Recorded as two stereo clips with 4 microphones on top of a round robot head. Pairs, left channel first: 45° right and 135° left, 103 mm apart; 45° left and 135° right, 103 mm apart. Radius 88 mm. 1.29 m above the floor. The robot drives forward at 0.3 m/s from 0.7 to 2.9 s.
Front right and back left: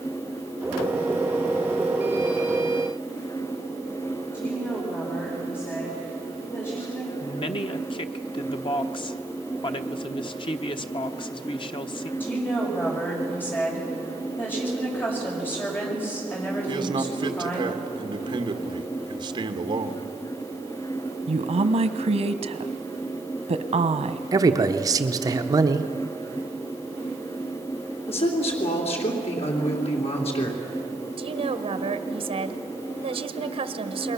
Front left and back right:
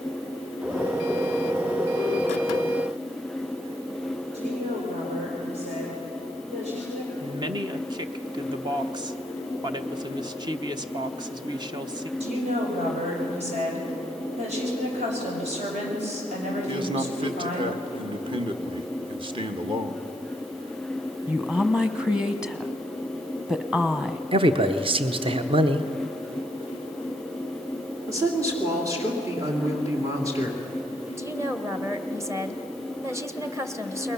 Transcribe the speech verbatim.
Do you know Robert? He said, no, she's good. Many a kick did the box, but it was a mischievous box, as we shall see. Do you know, Robert? He said, that she's been accustomed to servants and never He is not fit to act independently and stand alone. You are my creator, but I... Everybody seems to have money. A sudden squall struck the unwieldy monster. Do you know, Robert? He said, that she's been accustomed to servants.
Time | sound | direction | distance
4.3 | a woman speaking | 115° right | 4.5 m
7.2 | a woman speaking | 85° right | 1.1 m
12.2 | a woman speaking | 120° right | 6.5 m
16.7 | a man speaking | 175° right | 1.4 m
21.3 | a woman speaking | 145° left | 1.3 m
24.3 | a man speaking | 170° right | 0.9 m
28.1 | a man speaking | 75° right | 3 m
31.2 | a woman speaking | 165° left | 1.6 m